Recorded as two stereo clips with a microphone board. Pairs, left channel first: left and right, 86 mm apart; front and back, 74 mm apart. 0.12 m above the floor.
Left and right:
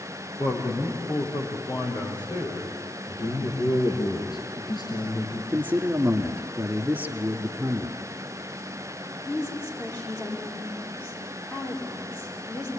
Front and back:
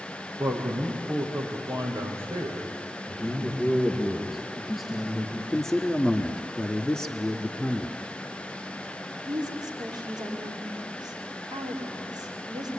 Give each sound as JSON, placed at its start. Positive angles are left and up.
{"t": 0.4, "sound": "a man speaking", "azimuth_deg": 125, "distance_m": 7.0}
{"t": 3.1, "sound": "a man speaking", "azimuth_deg": 90, "distance_m": 3.0}
{"t": 5.5, "sound": "a man speaking", "azimuth_deg": -65, "distance_m": 1.4}
{"t": 9.2, "sound": "a woman speaking", "azimuth_deg": 155, "distance_m": 6.0}